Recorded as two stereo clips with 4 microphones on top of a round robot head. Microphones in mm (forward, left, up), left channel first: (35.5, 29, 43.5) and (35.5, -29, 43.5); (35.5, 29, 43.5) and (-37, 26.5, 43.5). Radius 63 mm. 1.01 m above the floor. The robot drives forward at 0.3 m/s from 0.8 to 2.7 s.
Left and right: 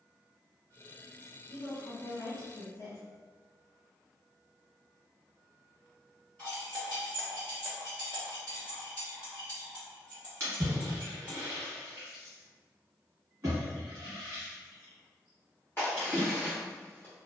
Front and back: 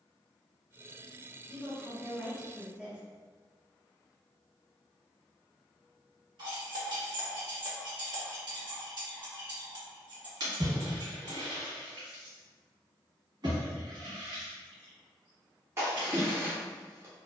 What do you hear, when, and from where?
1.5 s a woman speaking: 95° left, 1.6 m; by 3.0 s 110° left, 1.6 m
6.4 s cutlery clinking: 170° left, 1.9 m
10.4 s a splash: 150° right, 1.4 m
15.8 s a crack: 150° left, 0.7 m